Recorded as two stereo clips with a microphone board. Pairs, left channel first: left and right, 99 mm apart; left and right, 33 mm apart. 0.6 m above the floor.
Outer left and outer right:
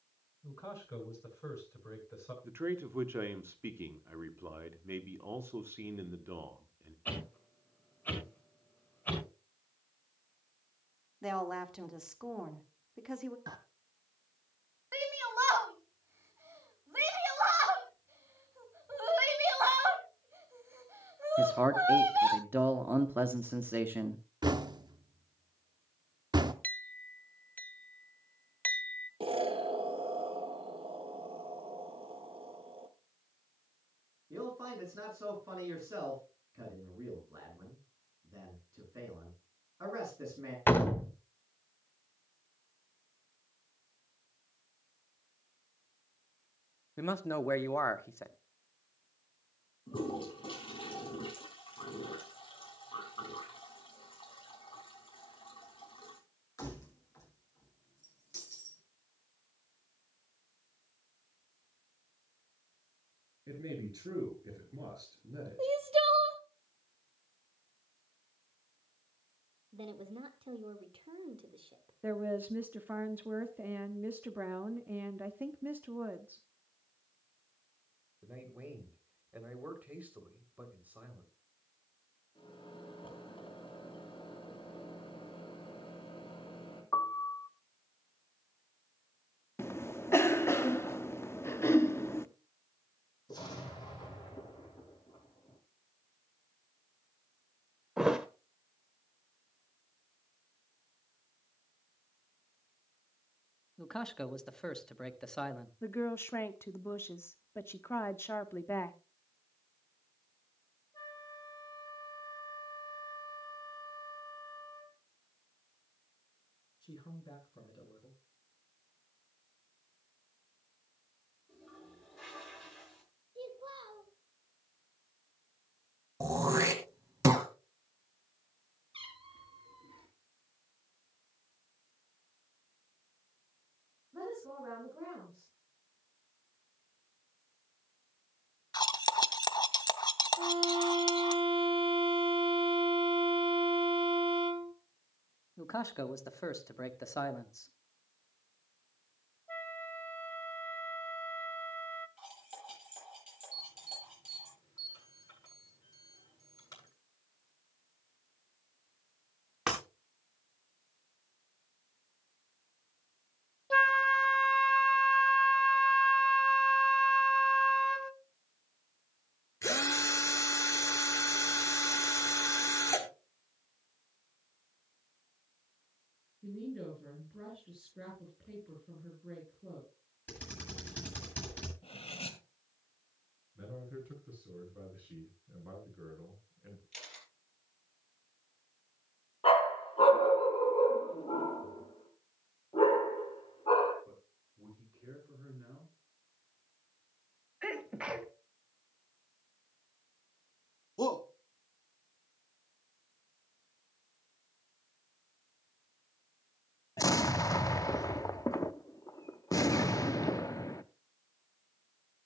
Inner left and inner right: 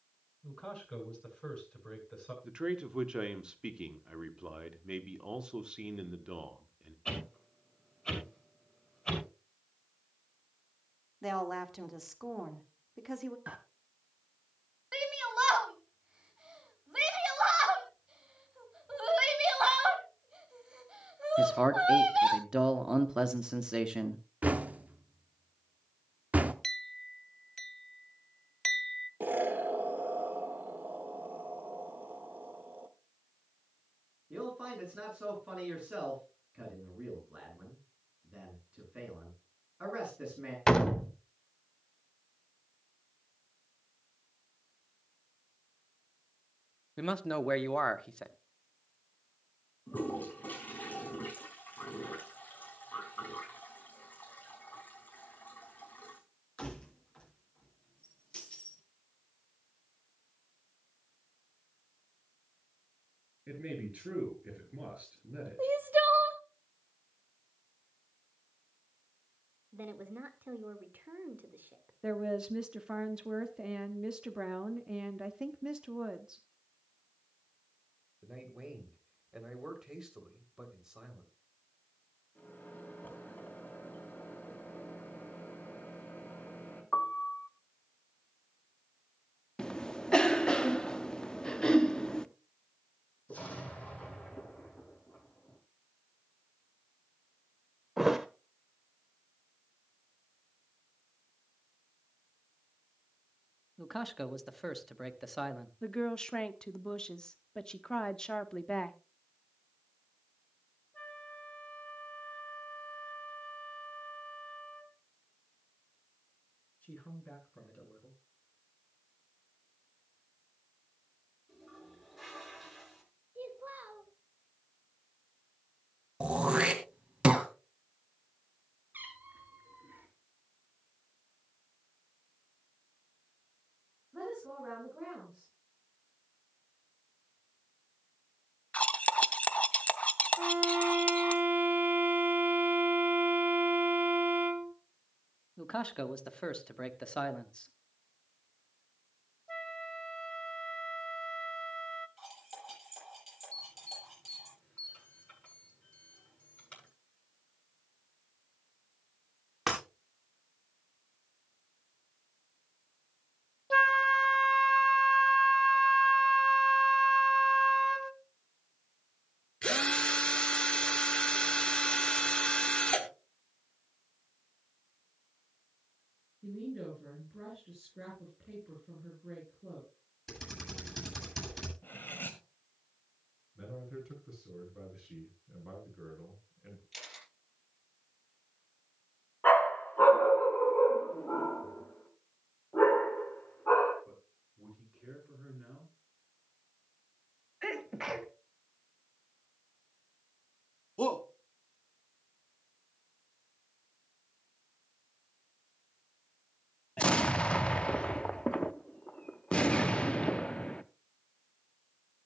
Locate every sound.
0.4 s a man speaking: 30° left (ahead or behind), 8 m
2.4 s a man speaking: 25° right (ahead or behind), 0.9 m
7.0 s a whoosh: 15° left (ahead or behind), 6 m
11.2 s a woman speaking: 5° right (ahead or behind), 1.5 m
13.5 s a bird: 45° right (ahead or behind), 0.9 m
14.9 s a shout: 25° right (ahead or behind), 3.5 m
21.4 s a man speaking: 20° right (ahead or behind), 0.8 m
24.4 s knocking: 45° right (ahead or behind), 0.7 m
26.6 s a clink: 15° left (ahead or behind), 0.5 m
29.2 s an explosion: 70° right (ahead or behind), 1.0 m
34.3 s a man speaking: 30° right (ahead or behind), 8.5 m
40.7 s a door slam: 20° left (ahead or behind), 1.6 m
47.0 s a man speaking: 30° left (ahead or behind), 0.8 m
49.9 s a toilet flushing: 60° left (ahead or behind), 4 m
56.6 s keys jangling: 35° left (ahead or behind), 7 m
63.5 s a man speaking: 40° right (ahead or behind), 8.5 m
65.6 s crying: 80° right, 0.8 m
69.7 s a woman speaking: 65° right (ahead or behind), 1.6 m
72.0 s a woman speaking: 20° right (ahead or behind), 0.9 m
78.2 s a man speaking: 15° right (ahead or behind), 3 m
82.3 s a microwave: 60° left (ahead or behind), 3.5 m
86.9 s a piano: 35° left (ahead or behind), 0.8 m
89.6 s a cough: 25° left (ahead or behind), 0.7 m
93.3 s an explosion: 45° left (ahead or behind), 5.5 m
98.0 s a thud: 5° right (ahead or behind), 1.1 m
103.8 s a man speaking: 5° left (ahead or behind), 0.9 m
105.8 s a woman speaking: 25° left (ahead or behind), 0.9 m
110.9 s a flute: 45° left (ahead or behind), 1.7 m
116.8 s a man speaking: 50° left (ahead or behind), 6 m
121.5 s a toilet flushing: 5° left (ahead or behind), 6 m
123.3 s a child speaking: 55° right (ahead or behind), 2 m
126.2 s throat clearing: 30° right (ahead or behind), 1.9 m
128.9 s a cat meowing: 65° right (ahead or behind), 3.5 m
134.1 s a woman speaking: 25° right (ahead or behind), 7 m
138.7 s cutlery clinking: 45° left (ahead or behind), 0.5 m
140.4 s a violin: 60° right (ahead or behind), 1.1 m
145.6 s a man speaking: 30° left (ahead or behind), 1.0 m
149.5 s a flute: 15° left (ahead or behind), 0.7 m
152.2 s cutlery clinking: 10° right (ahead or behind), 9.5 m
153.5 s an alarm: 35° left (ahead or behind), 8 m
159.7 s breaking glass: 5° right (ahead or behind), 4.5 m
163.7 s a flute: 5° left (ahead or behind), 0.8 m
169.6 s a drill: 30° left (ahead or behind), 1.2 m
176.4 s a woman speaking: centre (ahead or behind), 9 m
180.3 s typing on a keyboard: 15° left (ahead or behind), 8 m
181.8 s cutlery clinking: 85° left, 1.6 m
183.6 s a man speaking: 20° right (ahead or behind), 9.5 m
186.9 s a camera shutter: 5° left (ahead or behind), 4.5 m
189.4 s a dog barking: 75° left (ahead or behind), 2 m
194.1 s a man speaking: 30° right (ahead or behind), 10 m
197.6 s a sneeze: 10° right (ahead or behind), 1.0 m
201.0 s a shout: 45° left (ahead or behind), 1.0 m
207.0 s an explosion: 35° left (ahead or behind), 0.5 m